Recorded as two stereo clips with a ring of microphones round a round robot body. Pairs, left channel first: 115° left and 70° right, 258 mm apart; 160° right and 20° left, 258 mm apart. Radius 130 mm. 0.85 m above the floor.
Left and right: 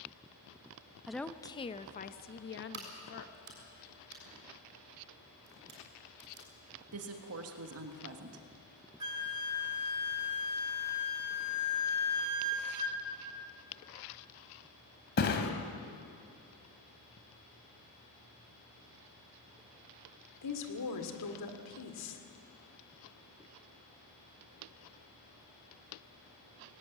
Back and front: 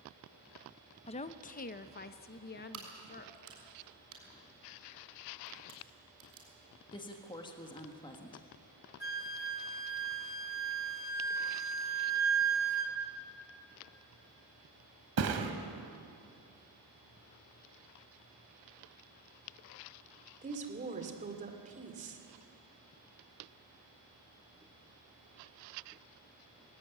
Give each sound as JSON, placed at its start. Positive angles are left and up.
{"t": 1.1, "sound": "a woman speaking", "azimuth_deg": -150, "distance_m": 0.7}
{"t": 2.7, "sound": "a crack", "azimuth_deg": -15, "distance_m": 6.0}
{"t": 6.9, "sound": "a woman speaking", "azimuth_deg": -85, "distance_m": 1.6}
{"t": 9.0, "sound": "a flute", "azimuth_deg": -100, "distance_m": 1.9}
{"t": 15.2, "sound": "a thud", "azimuth_deg": 60, "distance_m": 2.0}
{"t": 20.4, "sound": "a woman speaking", "azimuth_deg": 85, "distance_m": 2.5}